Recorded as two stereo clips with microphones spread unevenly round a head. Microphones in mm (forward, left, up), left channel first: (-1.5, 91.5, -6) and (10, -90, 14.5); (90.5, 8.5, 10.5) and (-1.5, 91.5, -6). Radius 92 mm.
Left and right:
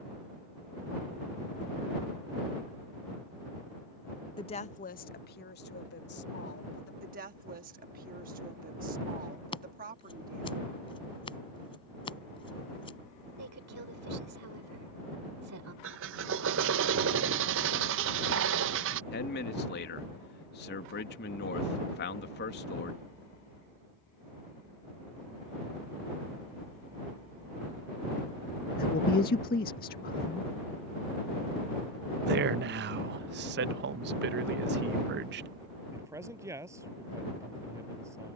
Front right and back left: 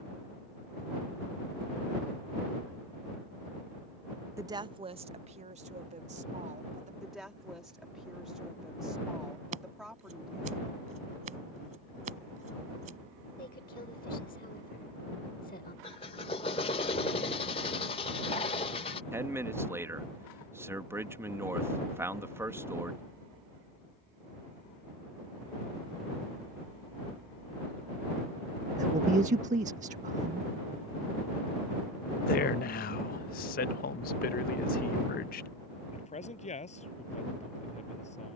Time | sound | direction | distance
4.4 | a woman speaking | 115° left | ?
7.0 | a woman speaking | 135° right | ?
9.5 | scissors | 155° left | ?
13.4 | a woman speaking | 90° right | ?
15.8 | a drill | 100° right | ?
19.1 | a man speaking | 70° left | ?
28.8 | a man speaking | 130° left | ?
32.3 | a man speaking | 50° right | ?
35.9 | a man speaking | 10° right | ?